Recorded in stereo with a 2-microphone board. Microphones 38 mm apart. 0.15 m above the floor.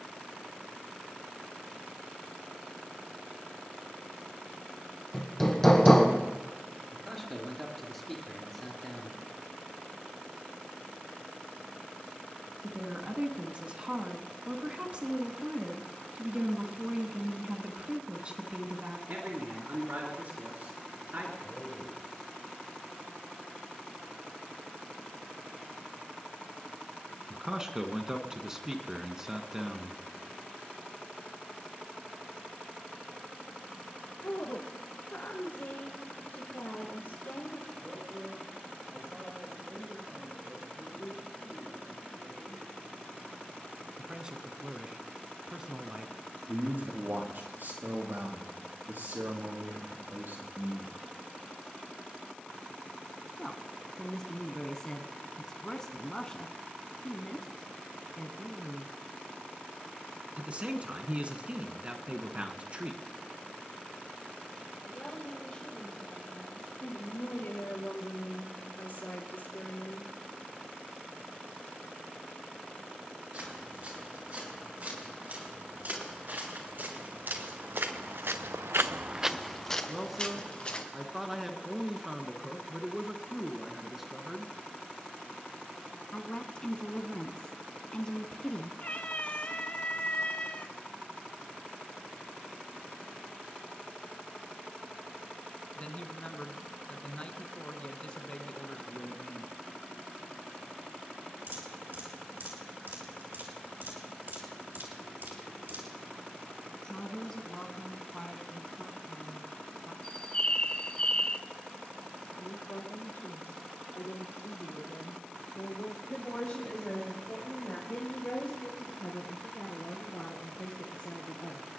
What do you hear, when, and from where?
5.1 s hammering: 10° left (ahead or behind), 3 m
6.9 s a man speaking: 5° left (ahead or behind), 3 m
12.6 s a woman speaking: 30° right (ahead or behind), 1.8 m
19.1 s a man speaking: 50° right (ahead or behind), 3 m
21.4 s a man speaking: 5° left (ahead or behind), 7.5 m
27.3 s a man speaking: 15° right (ahead or behind), 1.6 m
34.2 s a woman speaking: 55° left (ahead or behind), 6 m
37.8 s a man speaking: 25° right (ahead or behind), 8.5 m
44.0 s a man speaking: 20° right (ahead or behind), 1.0 m
46.5 s a man speaking: 65° right (ahead or behind), 4 m
53.4 s a woman speaking: 15° left (ahead or behind), 1.1 m
60.4 s a man speaking: 35° right (ahead or behind), 1.6 m
64.8 s a woman speaking: 30° left (ahead or behind), 6 m
66.8 s a woman speaking: 65° left (ahead or behind), 3.5 m
73.3 s footsteps: 45° right (ahead or behind), 9 m; by 80.9 s 25° left (ahead or behind), 3 m
79.9 s a man speaking: 5° right (ahead or behind), 1.7 m
86.1 s a woman speaking: 25° left (ahead or behind), 1.2 m
88.8 s a cat meowing: 45° left (ahead or behind), 1.0 m
95.8 s a man speaking: 30° left (ahead or behind), 1.6 m
101.5 s dripping: 65° right (ahead or behind), 4 m
106.8 s a woman speaking: 20° left (ahead or behind), 1.6 m
110.0 s a bird: 30° left (ahead or behind), 0.8 m
112.3 s a woman speaking: 75° left (ahead or behind), 5 m
116.0 s a woman speaking: 15° left (ahead or behind), 6.5 m
117.9 s a woman speaking: 40° left (ahead or behind), 2.0 m